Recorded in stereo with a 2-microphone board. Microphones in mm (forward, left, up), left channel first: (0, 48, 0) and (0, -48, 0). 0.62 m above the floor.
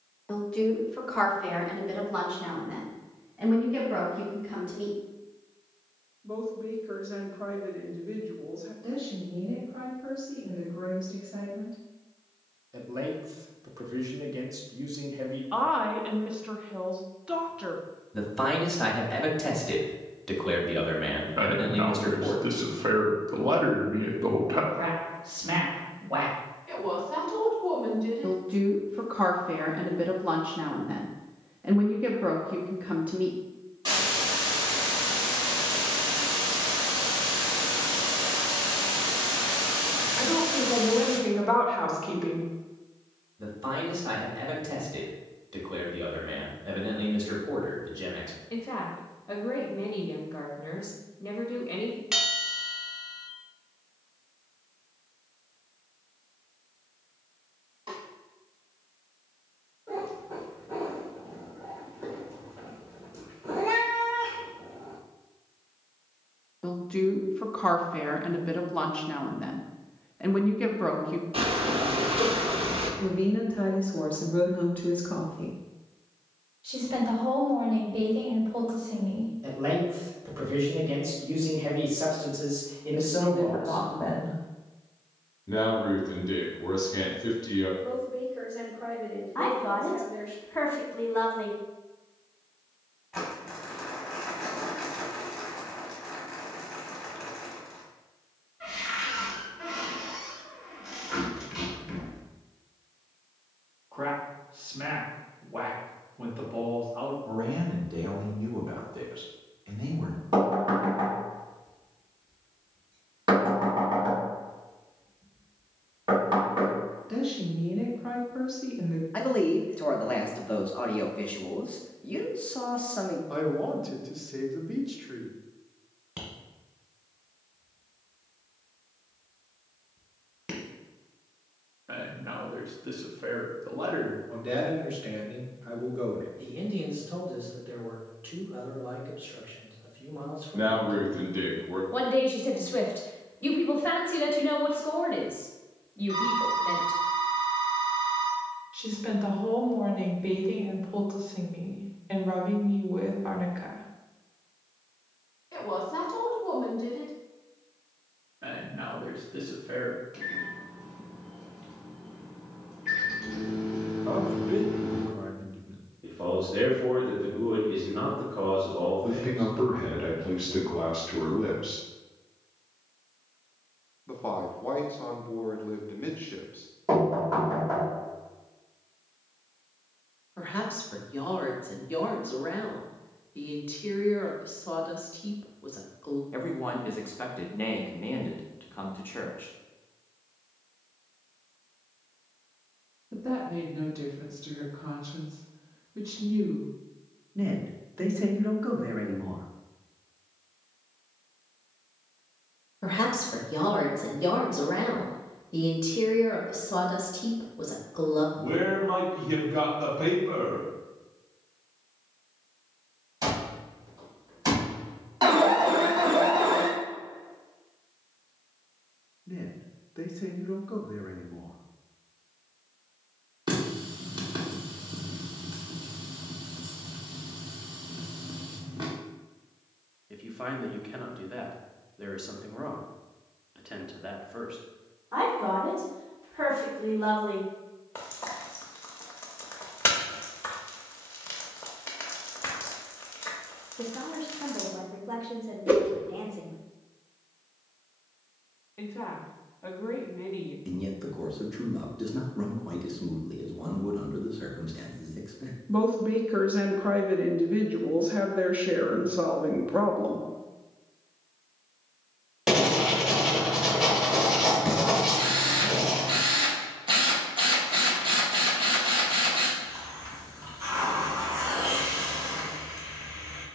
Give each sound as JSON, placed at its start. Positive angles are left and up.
{"t": 0.3, "sound": "a woman speaking", "side_deg": 15, "distance_m": 0.7}
{"t": 6.2, "sound": "a woman speaking", "side_deg": -30, "distance_m": 1.0}
{"t": 8.8, "sound": "a woman speaking", "side_deg": -45, "distance_m": 1.6}
{"t": 12.7, "sound": "a man speaking", "side_deg": -40, "distance_m": 0.8}
{"t": 15.5, "sound": "a woman speaking", "side_deg": -10, "distance_m": 0.5}
{"t": 18.1, "sound": "a man speaking", "side_deg": 5, "distance_m": 1.0}
{"t": 21.4, "sound": "a man speaking", "side_deg": -40, "distance_m": 0.7}
{"t": 24.7, "sound": "a man speaking", "side_deg": -45, "distance_m": 1.4}
{"t": 26.7, "sound": "a woman speaking", "side_deg": -10, "distance_m": 2.0}
{"t": 28.2, "sound": "a woman speaking", "side_deg": -15, "distance_m": 0.5}
{"t": 33.9, "sound": "a hiss", "side_deg": -50, "distance_m": 1.7}
{"t": 40.2, "sound": "a woman speaking", "side_deg": -5, "distance_m": 1.0}
{"t": 43.4, "sound": "a man speaking", "side_deg": -40, "distance_m": 1.3}
{"t": 48.5, "sound": "a woman speaking", "side_deg": 20, "distance_m": 0.8}
{"t": 52.1, "sound": "a bell", "side_deg": -5, "distance_m": 0.5}
{"t": 57.9, "sound": "a snare drum", "side_deg": -65, "distance_m": 1.4}
{"t": 59.9, "sound": "a cat meowing", "side_deg": -30, "distance_m": 2.0}
{"t": 66.6, "sound": "a woman speaking", "side_deg": 10, "distance_m": 0.5}
{"t": 71.3, "sound": "breathing", "side_deg": -75, "distance_m": 0.6}
{"t": 73.0, "sound": "a woman speaking", "side_deg": 15, "distance_m": 0.6}
{"t": 76.6, "sound": "a woman speaking", "side_deg": -65, "distance_m": 1.7}
{"t": 79.4, "sound": "a man speaking", "side_deg": -30, "distance_m": 1.5}
{"t": 82.9, "sound": "a woman speaking", "side_deg": 25, "distance_m": 1.0}
{"t": 85.5, "sound": "a man speaking", "side_deg": 45, "distance_m": 1.0}
{"t": 87.8, "sound": "a woman speaking", "side_deg": -30, "distance_m": 2.0}
{"t": 89.3, "sound": "a woman speaking", "side_deg": 20, "distance_m": 1.0}
{"t": 93.1, "sound": "crumpling", "side_deg": 0, "distance_m": 1.4}
{"t": 98.6, "sound": "a cupboard door", "side_deg": -5, "distance_m": 1.1}
{"t": 103.9, "sound": "a man speaking", "side_deg": -20, "distance_m": 1.2}
{"t": 107.2, "sound": "a man speaking", "side_deg": -55, "distance_m": 1.3}
{"t": 110.3, "sound": "knocking", "side_deg": -55, "distance_m": 1.2}
{"t": 117.1, "sound": "a woman speaking", "side_deg": -5, "distance_m": 1.0}
{"t": 119.1, "sound": "a man speaking", "side_deg": 15, "distance_m": 0.6}
{"t": 123.3, "sound": "a man speaking", "side_deg": -5, "distance_m": 0.7}
{"t": 126.2, "sound": "tapping", "side_deg": -10, "distance_m": 1.3}
{"t": 131.9, "sound": "a man speaking", "side_deg": -35, "distance_m": 0.9}
{"t": 134.3, "sound": "a man speaking", "side_deg": -15, "distance_m": 1.0}
{"t": 136.4, "sound": "a man speaking", "side_deg": -20, "distance_m": 1.3}
{"t": 140.5, "sound": "a man speaking", "side_deg": -30, "distance_m": 0.8}
{"t": 141.9, "sound": "a woman speaking", "side_deg": 20, "distance_m": 0.8}
{"t": 146.1, "sound": "a phone ringing", "side_deg": -50, "distance_m": 1.6}
{"t": 148.7, "sound": "a woman speaking", "side_deg": -10, "distance_m": 1.2}
{"t": 155.5, "sound": "a woman speaking", "side_deg": 40, "distance_m": 1.1}
{"t": 158.4, "sound": "a man speaking", "side_deg": -40, "distance_m": 1.5}
{"t": 160.1, "sound": "a microwave", "side_deg": -10, "distance_m": 1.2}
{"t": 164.1, "sound": "a man speaking", "side_deg": -25, "distance_m": 0.7}
{"t": 166.0, "sound": "a man speaking", "side_deg": -40, "distance_m": 1.0}
{"t": 169.0, "sound": "a man speaking", "side_deg": -5, "distance_m": 0.7}
{"t": 174.1, "sound": "a man speaking", "side_deg": 20, "distance_m": 0.6}
{"t": 176.9, "sound": "knocking", "side_deg": -40, "distance_m": 1.9}
{"t": 180.4, "sound": "a woman speaking", "side_deg": 20, "distance_m": 0.7}
{"t": 186.3, "sound": "a man speaking", "side_deg": 20, "distance_m": 0.6}
{"t": 193.1, "sound": "a woman speaking", "side_deg": -35, "distance_m": 1.0}
{"t": 197.3, "sound": "a man speaking", "side_deg": -25, "distance_m": 1.0}
{"t": 202.8, "sound": "a woman speaking", "side_deg": 35, "distance_m": 0.7}
{"t": 208.3, "sound": "a man speaking", "side_deg": -40, "distance_m": 1.8}
{"t": 213.2, "sound": "an alarm clock", "side_deg": -45, "distance_m": 1.6}
{"t": 215.2, "sound": "an alarm", "side_deg": -45, "distance_m": 0.9}
{"t": 219.3, "sound": "a man speaking", "side_deg": 25, "distance_m": 0.6}
{"t": 223.5, "sound": "a running tap", "side_deg": -50, "distance_m": 0.7}
{"t": 230.1, "sound": "a man speaking", "side_deg": -10, "distance_m": 0.7}
{"t": 235.1, "sound": "a woman speaking", "side_deg": -35, "distance_m": 1.9}
{"t": 237.9, "sound": "frying", "side_deg": 25, "distance_m": 0.7}
{"t": 243.8, "sound": "a woman speaking", "side_deg": -35, "distance_m": 1.0}
{"t": 245.7, "sound": "a whoosh", "side_deg": -20, "distance_m": 0.7}
{"t": 248.8, "sound": "a woman speaking", "side_deg": 25, "distance_m": 0.7}
{"t": 250.7, "sound": "a man speaking", "side_deg": 0, "distance_m": 0.6}
{"t": 255.7, "sound": "a woman speaking", "side_deg": -15, "distance_m": 0.6}
{"t": 262.5, "sound": "writing", "side_deg": -10, "distance_m": 0.9}
{"t": 265.2, "sound": "a drill", "side_deg": -60, "distance_m": 0.9}
{"t": 269.6, "sound": "a hiss", "side_deg": -35, "distance_m": 1.4}